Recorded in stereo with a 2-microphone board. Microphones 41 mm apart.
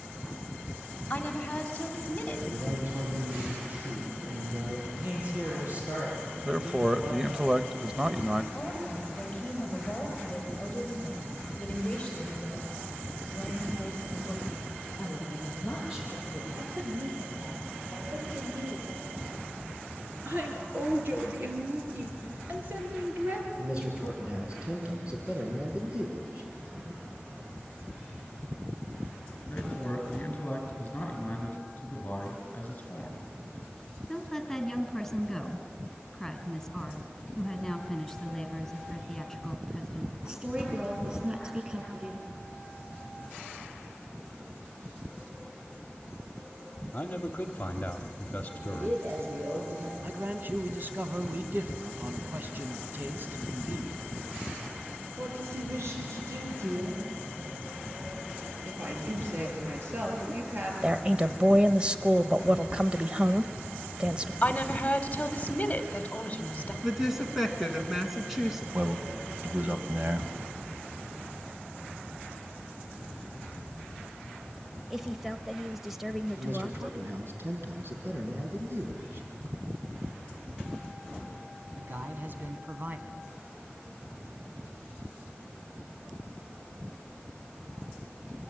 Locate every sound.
1.1 s a woman speaking: 20° left (ahead or behind), 2 m
2.5 s a man speaking: 40° right (ahead or behind), 7 m
4.9 s a man speaking: 35° right (ahead or behind), 8.5 m
6.5 s a man speaking: 15° right (ahead or behind), 0.9 m
8.5 s a woman speaking: 20° left (ahead or behind), 8.5 m
15.0 s a woman speaking: 10° right (ahead or behind), 9.5 m
16.6 s a woman speaking: 75° right (ahead or behind), 7.5 m
20.2 s a woman speaking: 45° right (ahead or behind), 4.5 m
23.6 s a man speaking: 25° right (ahead or behind), 6 m
29.5 s a man speaking: 30° left (ahead or behind), 4.5 m
34.1 s a woman speaking: 5° left (ahead or behind), 1.9 m
40.2 s a woman speaking: 25° right (ahead or behind), 7 m
46.9 s a man speaking: 35° left (ahead or behind), 1.2 m
48.7 s a man speaking: 65° right (ahead or behind), 5.5 m
50.0 s a man speaking: 50° right (ahead or behind), 1.8 m
55.2 s a woman speaking: 80° right, 7 m
58.6 s a woman speaking: 55° right (ahead or behind), 6 m
60.8 s a woman speaking: 25° right (ahead or behind), 0.9 m
64.4 s a woman speaking: 35° left (ahead or behind), 1.6 m
66.8 s a woman speaking: 5° right (ahead or behind), 2.5 m
68.7 s a man speaking: 40° right (ahead or behind), 1.6 m
74.9 s a woman speaking: 5° right (ahead or behind), 0.9 m
76.4 s a man speaking: 60° right (ahead or behind), 3 m
81.8 s a man speaking: 50° right (ahead or behind), 2.0 m